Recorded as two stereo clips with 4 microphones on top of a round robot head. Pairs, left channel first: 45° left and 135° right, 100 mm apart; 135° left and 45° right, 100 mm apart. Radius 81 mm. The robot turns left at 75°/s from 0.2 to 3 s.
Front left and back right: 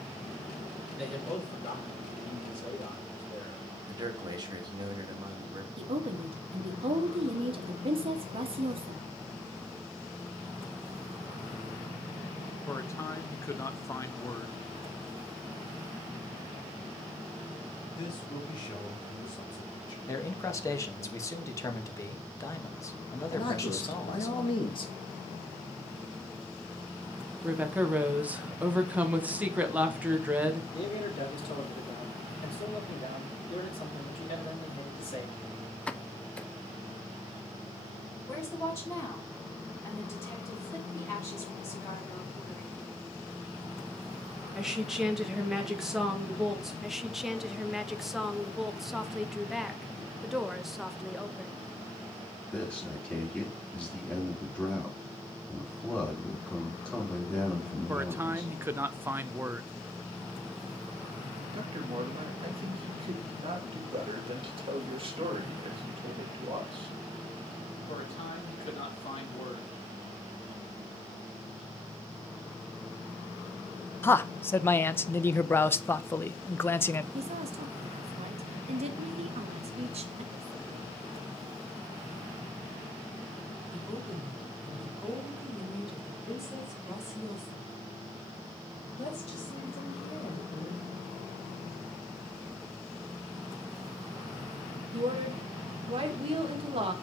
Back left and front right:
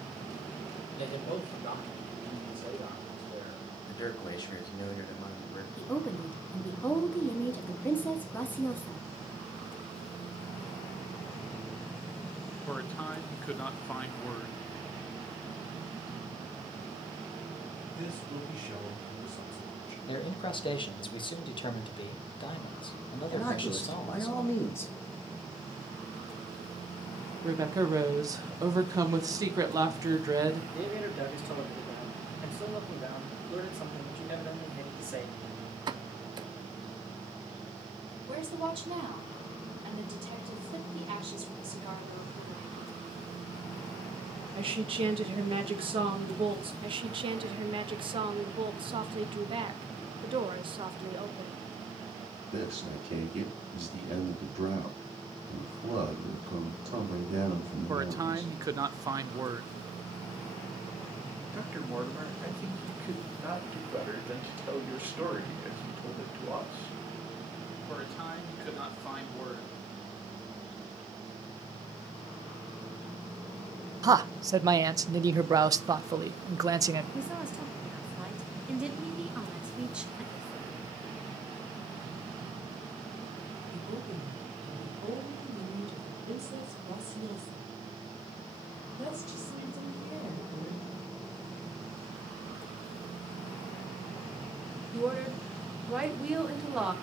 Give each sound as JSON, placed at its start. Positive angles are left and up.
{"t": 1.0, "sound": "a man speaking", "azimuth_deg": 145, "distance_m": 4.0}
{"t": 3.9, "sound": "a man speaking", "azimuth_deg": 180, "distance_m": 1.6}
{"t": 5.8, "sound": "a woman speaking", "azimuth_deg": -155, "distance_m": 1.5}
{"t": 12.7, "sound": "a man speaking", "azimuth_deg": 70, "distance_m": 0.8}
{"t": 17.9, "sound": "a man speaking", "azimuth_deg": 5, "distance_m": 2.5}
{"t": 20.1, "sound": "a man speaking", "azimuth_deg": 105, "distance_m": 1.2}
{"t": 23.3, "sound": "a man speaking", "azimuth_deg": 70, "distance_m": 1.8}
{"t": 27.4, "sound": "a woman speaking", "azimuth_deg": -65, "distance_m": 0.9}
{"t": 30.7, "sound": "a man speaking", "azimuth_deg": 25, "distance_m": 3.5}
{"t": 35.9, "sound": "a pop", "azimuth_deg": -25, "distance_m": 0.6}
{"t": 38.3, "sound": "a woman speaking", "azimuth_deg": -15, "distance_m": 3.0}
{"t": 44.5, "sound": "a woman speaking", "azimuth_deg": -50, "distance_m": 1.5}
{"t": 46.8, "sound": "a woman speaking", "azimuth_deg": -45, "distance_m": 0.8}
{"t": 52.5, "sound": "a man speaking", "azimuth_deg": -30, "distance_m": 3.0}
{"t": 57.9, "sound": "a man speaking", "azimuth_deg": -75, "distance_m": 0.5}
{"t": 61.5, "sound": "a man speaking", "azimuth_deg": -115, "distance_m": 2.0}
{"t": 67.9, "sound": "a man speaking", "azimuth_deg": 45, "distance_m": 2.0}
{"t": 74.0, "sound": "a man speaking", "azimuth_deg": -10, "distance_m": 0.5}
{"t": 77.1, "sound": "a woman speaking", "azimuth_deg": -125, "distance_m": 1.0}
{"t": 83.7, "sound": "a woman speaking", "azimuth_deg": -45, "distance_m": 3.0}
{"t": 89.0, "sound": "a woman speaking", "azimuth_deg": 20, "distance_m": 4.0}
{"t": 94.9, "sound": "a woman speaking", "azimuth_deg": -130, "distance_m": 1.3}